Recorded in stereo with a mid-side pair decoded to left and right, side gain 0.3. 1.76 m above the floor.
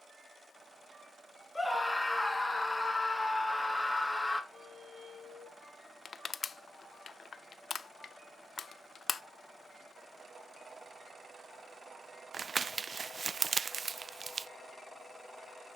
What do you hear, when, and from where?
1.6 s a scream: 15° left, 2 m
4.5 s a squeak: 40° right, 6 m
6.0 s crushing: 60° left, 0.6 m
12.3 s crumpling: 50° right, 0.5 m